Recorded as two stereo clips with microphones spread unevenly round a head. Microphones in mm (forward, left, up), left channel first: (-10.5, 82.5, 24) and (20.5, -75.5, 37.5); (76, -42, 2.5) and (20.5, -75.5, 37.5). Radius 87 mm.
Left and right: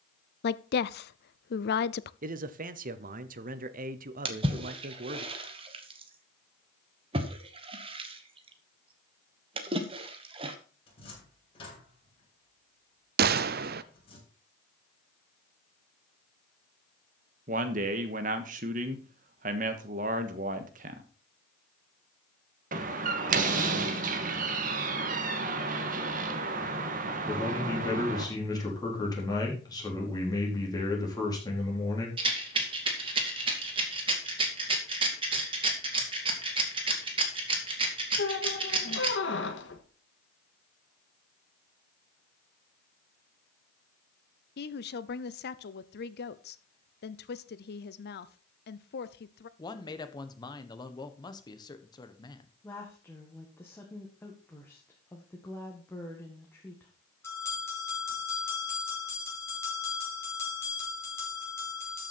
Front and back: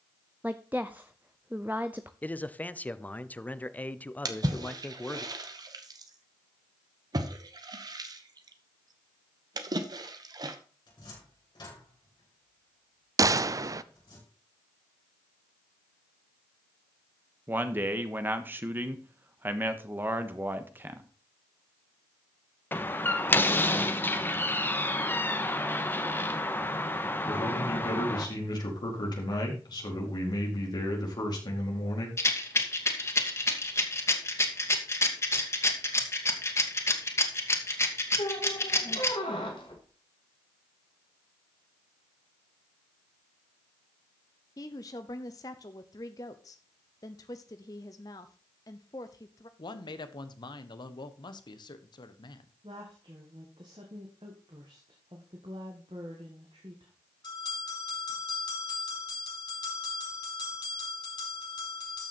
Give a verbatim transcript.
like Death, who rides upon. It is a fancy of mine to render aid to others whom I think worthy. One day, when out shooting, I met a large wildcat. It might be better to see Mister Perker tonight, so that we may be there the first thing in the morning. He who shall bring the satchel with three goats. Then twisted he his mouth, and forth he thrust. One made up one's mind the lone wolf must be a certain sort of man. Laughter like the sudden outburst of the glad bird in the treetop.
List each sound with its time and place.
0.4 s a woman speaking: 135° left, 0.5 m
2.2 s a man speaking: 35° right, 0.9 m
4.2 s a splash: 140° right, 1.2 m
10.9 s a cupboard door: 45° left, 6.5 m
13.2 s a gunshot: 115° right, 0.5 m
17.5 s a man speaking: 115° right, 1.3 m
22.7 s a door slam: 40° right, 1.3 m
27.3 s a man speaking: 35° left, 4.5 m
32.2 s a rattle: 20° right, 2.5 m
38.2 s a squeak: 90° left, 1.3 m
44.6 s a woman speaking: 75° left, 0.8 m
49.6 s a man speaking: 35° left, 1.2 m
52.6 s a woman speaking: straight behind, 1.7 m
57.2 s a bell: 25° left, 5 m